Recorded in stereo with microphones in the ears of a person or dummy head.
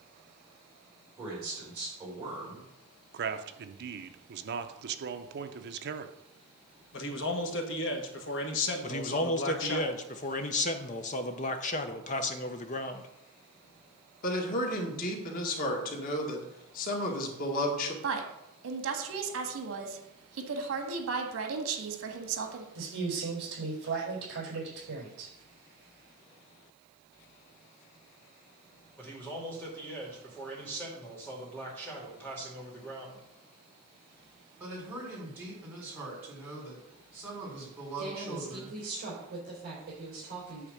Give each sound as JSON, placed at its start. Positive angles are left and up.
{"t": 1.2, "sound": "a man speaking", "side_deg": -25, "distance_m": 4.5}
{"t": 3.1, "sound": "a man speaking", "side_deg": -50, "distance_m": 0.7}
{"t": 6.9, "sound": "a man speaking", "side_deg": 70, "distance_m": 1.5}
{"t": 8.8, "sound": "a man speaking", "side_deg": 40, "distance_m": 0.8}
{"t": 14.2, "sound": "a man speaking", "side_deg": 50, "distance_m": 1.8}
{"t": 18.0, "sound": "a woman speaking", "side_deg": -75, "distance_m": 1.6}
{"t": 22.8, "sound": "a man speaking", "side_deg": -60, "distance_m": 5.0}
{"t": 29.0, "sound": "a man speaking", "side_deg": 10, "distance_m": 2.5}
{"t": 34.6, "sound": "a man speaking", "side_deg": -10, "distance_m": 3.5}
{"t": 38.0, "sound": "a woman speaking", "side_deg": -45, "distance_m": 3.5}